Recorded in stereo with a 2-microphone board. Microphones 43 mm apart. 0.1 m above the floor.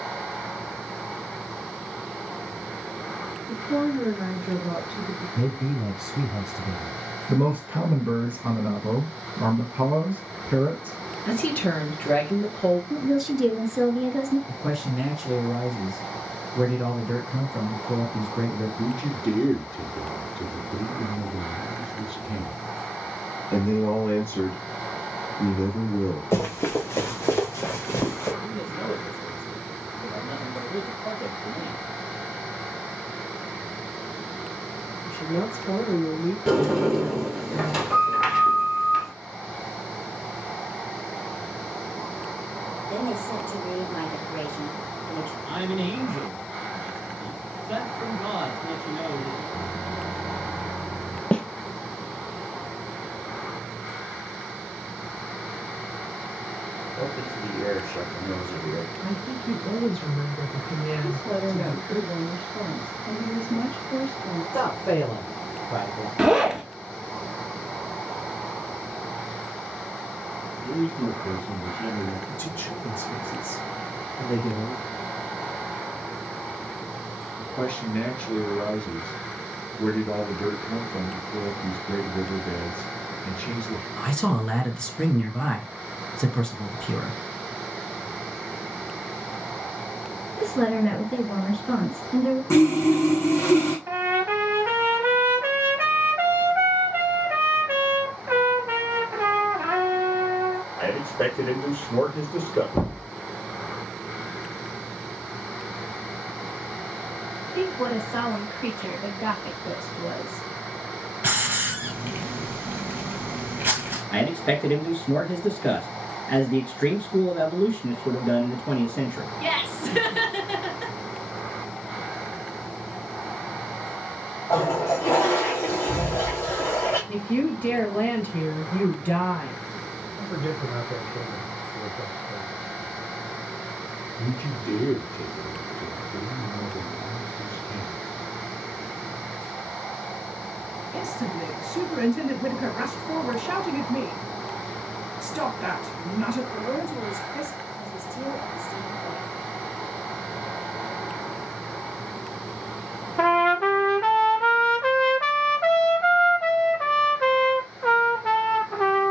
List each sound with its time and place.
3.5 s a woman speaking: 25° right (ahead or behind), 1.3 m
5.4 s a man speaking: 10° right (ahead or behind), 2 m
7.3 s a man speaking: 35° right (ahead or behind), 1.4 m
11.2 s a woman speaking: 35° left (ahead or behind), 2.5 m
12.9 s a woman speaking: 5° right (ahead or behind), 1.2 m
14.5 s a man speaking: 5° right (ahead or behind), 1.3 m
18.8 s a man speaking: 5° left (ahead or behind), 1.3 m
23.5 s a man speaking: 60° left (ahead or behind), 2.5 m
26.3 s running footsteps: 70° left (ahead or behind), 1.5 m; by 28.3 s 85° left, 2.5 m
28.4 s a man speaking: 40° left (ahead or behind), 3.5 m
35.0 s a woman speaking: 50° left (ahead or behind), 2 m
36.5 s a sliding door: 5° right (ahead or behind), 1.8 m
42.9 s a woman speaking: 50° left (ahead or behind), 2.5 m
45.5 s a man speaking: 15° right (ahead or behind), 1.5 m
49.5 s a microwave: 10° right (ahead or behind), 1.2 m
51.3 s a snare drum: 25° left (ahead or behind), 0.6 m
57.0 s a man speaking: 70° left (ahead or behind), 3.5 m
59.0 s a woman speaking: 20° left (ahead or behind), 1.3 m
61.0 s a woman speaking: 35° left (ahead or behind), 3 m
64.5 s a man speaking: 35° left (ahead or behind), 2.5 m
66.2 s a zipper: 15° right (ahead or behind), 0.9 m
70.6 s a man speaking: 30° left (ahead or behind), 2 m
72.3 s a man speaking: 50° left (ahead or behind), 3 m
77.4 s a man speaking: 25° left (ahead or behind), 1.4 m
84.0 s a man speaking: 20° left (ahead or behind), 1.3 m
90.4 s a woman speaking: 10° left (ahead or behind), 1.3 m
92.5 s sawing: 75° left (ahead or behind), 2.5 m
93.9 s a trumpet: 55° right (ahead or behind), 1.1 m
100.8 s a man speaking: 45° left (ahead or behind), 3.5 m
102.7 s knocking: 40° left (ahead or behind), 1.4 m
107.5 s a woman speaking: 70° left (ahead or behind), 3 m
111.2 s a hiss: 50° right (ahead or behind), 1.3 m
114.1 s a man speaking: 30° left (ahead or behind), 1.6 m
119.4 s laughter: 20° left (ahead or behind), 1.5 m
124.5 s a toilet flushing: 75° left (ahead or behind), 2.5 m
127.1 s a woman speaking: 40° left (ahead or behind), 1.9 m
130.2 s a man speaking: 25° right (ahead or behind), 1.3 m
134.2 s a man speaking: 60° left (ahead or behind), 2 m
140.9 s a woman speaking: 20° right (ahead or behind), 1.7 m
146.5 s a woman speaking: 65° left (ahead or behind), 3 m
153.2 s a trumpet: 20° left (ahead or behind), 0.6 m